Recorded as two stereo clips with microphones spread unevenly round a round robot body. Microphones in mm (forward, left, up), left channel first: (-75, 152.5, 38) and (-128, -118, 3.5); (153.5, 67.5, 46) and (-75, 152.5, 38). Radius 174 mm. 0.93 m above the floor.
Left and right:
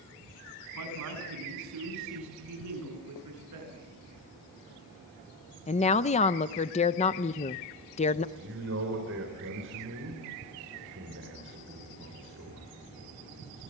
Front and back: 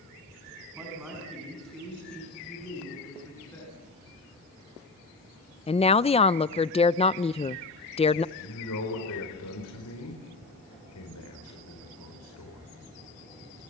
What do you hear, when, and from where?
0.8 s a man speaking: 115° right, 7.5 m; by 3.7 s 100° right, 11.5 m
5.7 s a woman speaking: 25° left, 0.6 m
8.3 s a man speaking: 50° right, 4.5 m